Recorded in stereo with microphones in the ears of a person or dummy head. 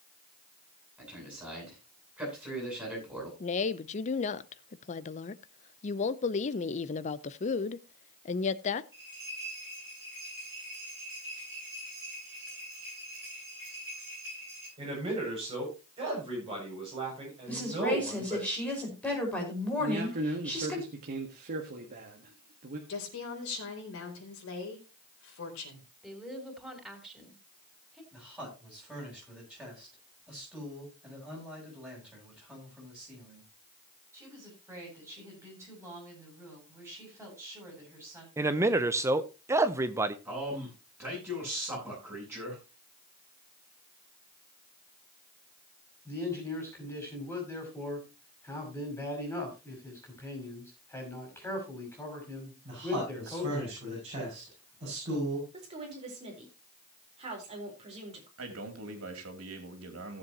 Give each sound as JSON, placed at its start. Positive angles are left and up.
{"t": 1.0, "sound": "a man speaking", "side_deg": -10, "distance_m": 10.0}
{"t": 3.4, "sound": "a woman speaking", "side_deg": 40, "distance_m": 0.7}
{"t": 8.9, "sound": "a bell", "side_deg": -15, "distance_m": 10.0}
{"t": 14.8, "sound": "a man speaking", "side_deg": -30, "distance_m": 7.5}
{"t": 17.5, "sound": "a woman speaking", "side_deg": 5, "distance_m": 5.5}
{"t": 19.8, "sound": "a man speaking", "side_deg": -50, "distance_m": 1.6}
{"t": 22.9, "sound": "a woman speaking", "side_deg": 80, "distance_m": 4.0}
{"t": 26.0, "sound": "a woman speaking", "side_deg": 0, "distance_m": 3.5}
{"t": 28.1, "sound": "a man speaking", "side_deg": -10, "distance_m": 8.5}
{"t": 34.1, "sound": "a woman speaking", "side_deg": -15, "distance_m": 7.5}
{"t": 38.4, "sound": "a man speaking", "side_deg": -15, "distance_m": 0.8}
{"t": 40.2, "sound": "a man speaking", "side_deg": -15, "distance_m": 9.5}
{"t": 46.0, "sound": "a man speaking", "side_deg": 10, "distance_m": 6.0}
{"t": 52.6, "sound": "a man speaking", "side_deg": -35, "distance_m": 7.0}
{"t": 55.5, "sound": "a woman speaking", "side_deg": -35, "distance_m": 4.5}
{"t": 58.4, "sound": "a man speaking", "side_deg": -80, "distance_m": 3.0}